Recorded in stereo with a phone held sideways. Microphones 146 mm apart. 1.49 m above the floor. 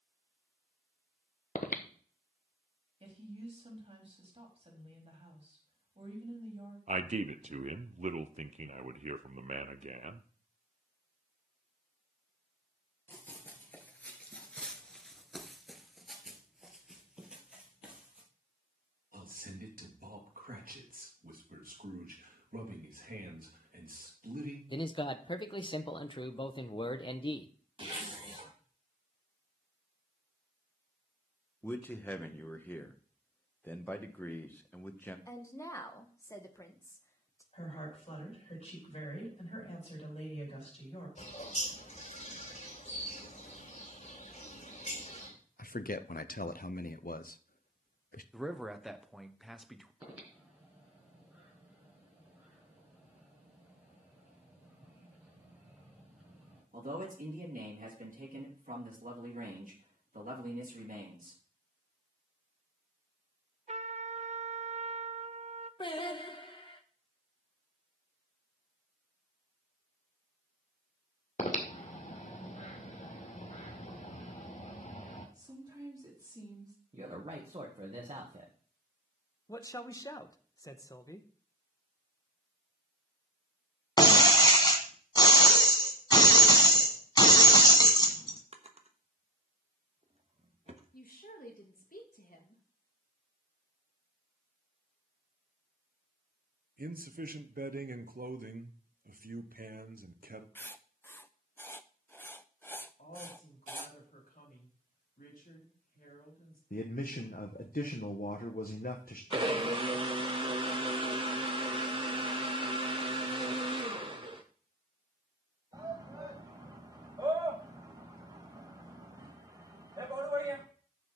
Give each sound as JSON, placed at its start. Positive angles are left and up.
{"t": 1.6, "sound": "breathing", "side_deg": 65, "distance_m": 1.0}
{"t": 3.0, "sound": "a woman speaking", "side_deg": -40, "distance_m": 4.0}
{"t": 6.9, "sound": "a man speaking", "side_deg": -55, "distance_m": 0.5}
{"t": 13.1, "sound": "running footsteps", "side_deg": 15, "distance_m": 1.8}
{"t": 19.1, "sound": "a man speaking", "side_deg": -75, "distance_m": 2.5}
{"t": 24.7, "sound": "a man speaking", "side_deg": 35, "distance_m": 0.7}
{"t": 27.8, "sound": "a zipper", "side_deg": -35, "distance_m": 3.5}
{"t": 31.6, "sound": "a man speaking", "side_deg": 10, "distance_m": 1.0}
{"t": 35.3, "sound": "a woman speaking", "side_deg": 20, "distance_m": 1.4}
{"t": 37.5, "sound": "a woman speaking", "side_deg": 40, "distance_m": 5.0}
{"t": 41.2, "sound": "a bird", "side_deg": 55, "distance_m": 3.5}
{"t": 45.6, "sound": "a man speaking", "side_deg": 80, "distance_m": 0.5}
{"t": 48.3, "sound": "a man speaking", "side_deg": -5, "distance_m": 0.9}
{"t": 50.0, "sound": "breathing", "side_deg": -10, "distance_m": 4.0}
{"t": 56.7, "sound": "a man speaking", "side_deg": -65, "distance_m": 2.5}
{"t": 63.7, "sound": "a trumpet", "side_deg": -50, "distance_m": 0.5}
{"t": 65.8, "sound": "singing", "side_deg": 35, "distance_m": 1.0}
{"t": 71.4, "sound": "breathing", "side_deg": 55, "distance_m": 2.0}
{"t": 75.3, "sound": "a woman speaking", "side_deg": -25, "distance_m": 3.0}
{"t": 76.9, "sound": "a man speaking", "side_deg": -40, "distance_m": 1.4}
{"t": 79.5, "sound": "a man speaking", "side_deg": 25, "distance_m": 0.9}
{"t": 84.0, "sound": "breaking glass", "side_deg": 25, "distance_m": 1.7}
{"t": 88.5, "sound": "a drawer", "side_deg": -45, "distance_m": 1.0}
{"t": 90.9, "sound": "a woman speaking", "side_deg": 75, "distance_m": 2.0}
{"t": 96.8, "sound": "a man speaking", "side_deg": -80, "distance_m": 0.9}
{"t": 100.5, "sound": "writing", "side_deg": 15, "distance_m": 0.5}
{"t": 103.0, "sound": "a woman speaking", "side_deg": 75, "distance_m": 3.5}
{"t": 106.7, "sound": "a man speaking", "side_deg": 75, "distance_m": 0.9}
{"t": 109.3, "sound": "a blender", "side_deg": -35, "distance_m": 1.1}
{"t": 115.7, "sound": "a shout", "side_deg": -25, "distance_m": 2.0}